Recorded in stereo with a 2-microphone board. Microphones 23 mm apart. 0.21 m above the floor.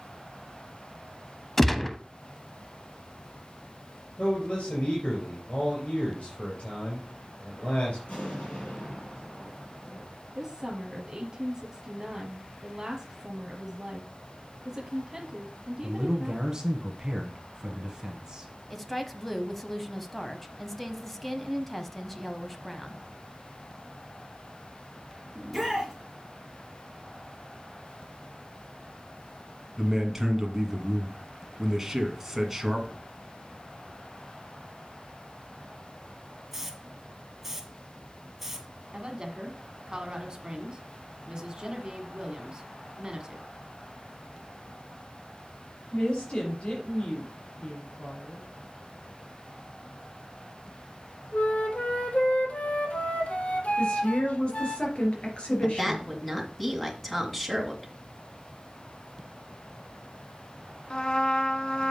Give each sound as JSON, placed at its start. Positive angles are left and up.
{"t": 1.6, "sound": "a gunshot", "side_deg": 10, "distance_m": 0.7}
{"t": 4.2, "sound": "a man speaking", "side_deg": 70, "distance_m": 4.0}
{"t": 8.1, "sound": "an explosion", "side_deg": 60, "distance_m": 6.0}
{"t": 10.3, "sound": "a woman speaking", "side_deg": -25, "distance_m": 1.2}
{"t": 15.8, "sound": "a man speaking", "side_deg": -30, "distance_m": 1.4}
{"t": 18.7, "sound": "a woman speaking", "side_deg": 10, "distance_m": 1.0}
{"t": 25.4, "sound": "a shout", "side_deg": 10, "distance_m": 2.5}
{"t": 29.8, "sound": "a man speaking", "side_deg": -15, "distance_m": 1.8}
{"t": 36.5, "sound": "a hiss", "side_deg": -10, "distance_m": 1.4}
{"t": 38.9, "sound": "a woman speaking", "side_deg": -35, "distance_m": 1.6}
{"t": 45.9, "sound": "a woman speaking", "side_deg": 55, "distance_m": 4.5}
{"t": 51.3, "sound": "a flute", "side_deg": 80, "distance_m": 1.1}
{"t": 53.8, "sound": "a woman speaking", "side_deg": 55, "distance_m": 3.5}
{"t": 55.6, "sound": "a woman speaking", "side_deg": 10, "distance_m": 2.0}
{"t": 60.9, "sound": "a trumpet", "side_deg": 45, "distance_m": 0.9}